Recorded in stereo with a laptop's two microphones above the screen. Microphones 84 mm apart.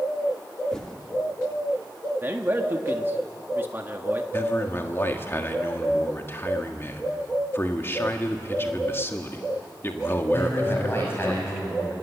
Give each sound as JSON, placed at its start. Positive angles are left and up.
{"t": 0.7, "sound": "typing on a keyboard", "side_deg": 10, "distance_m": 2.0}
{"t": 2.2, "sound": "a man speaking", "side_deg": -25, "distance_m": 1.2}
{"t": 4.3, "sound": "a man speaking", "side_deg": 30, "distance_m": 1.6}
{"t": 10.3, "sound": "a man speaking", "side_deg": 30, "distance_m": 6.0}